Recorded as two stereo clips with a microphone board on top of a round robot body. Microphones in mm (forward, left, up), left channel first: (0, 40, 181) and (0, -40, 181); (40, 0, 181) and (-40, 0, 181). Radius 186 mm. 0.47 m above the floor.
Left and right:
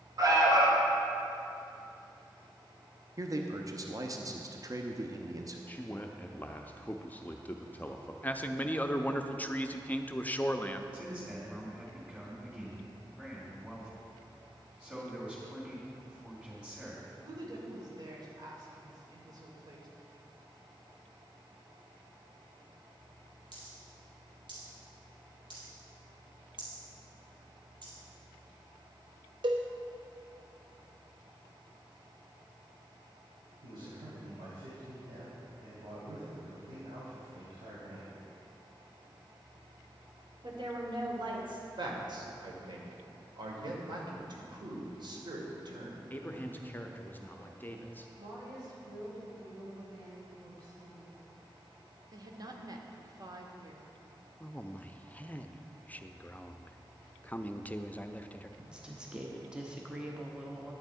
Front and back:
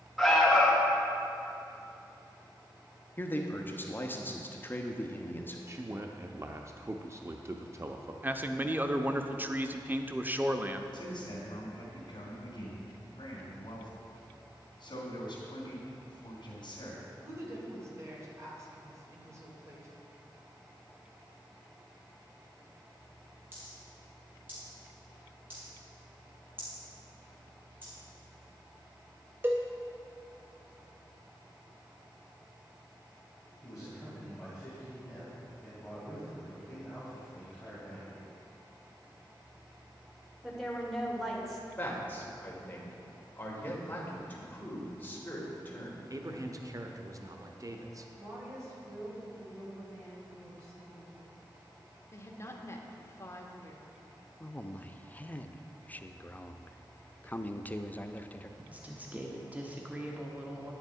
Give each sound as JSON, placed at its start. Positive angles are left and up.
{"t": 0.2, "sound": "an alarm", "azimuth_deg": -90, "distance_m": 2.0}
{"t": 3.2, "sound": "a man speaking", "azimuth_deg": -60, "distance_m": 1.1}
{"t": 5.7, "sound": "a man speaking", "azimuth_deg": 150, "distance_m": 0.8}
{"t": 8.2, "sound": "a man speaking", "azimuth_deg": 140, "distance_m": 0.9}
{"t": 10.9, "sound": "a man speaking", "azimuth_deg": -15, "distance_m": 2.5}
{"t": 17.2, "sound": "a woman speaking", "azimuth_deg": -125, "distance_m": 2.5}
{"t": 23.5, "sound": "a dropped coin", "azimuth_deg": -115, "distance_m": 3.5}
{"t": 29.4, "sound": "a cowbell", "azimuth_deg": -115, "distance_m": 0.6}
{"t": 33.6, "sound": "a man speaking", "azimuth_deg": -95, "distance_m": 3.5}
{"t": 40.4, "sound": "a woman speaking", "azimuth_deg": -90, "distance_m": 2.5}
{"t": 41.8, "sound": "a man speaking", "azimuth_deg": -65, "distance_m": 2.5}
{"t": 46.1, "sound": "a man speaking", "azimuth_deg": 150, "distance_m": 1.0}
{"t": 48.2, "sound": "a woman speaking", "azimuth_deg": -125, "distance_m": 4.0}
{"t": 52.1, "sound": "a woman speaking", "azimuth_deg": -55, "distance_m": 1.5}
{"t": 54.4, "sound": "a man speaking", "azimuth_deg": 45, "distance_m": 0.7}
{"t": 58.6, "sound": "a woman speaking", "azimuth_deg": -150, "distance_m": 1.3}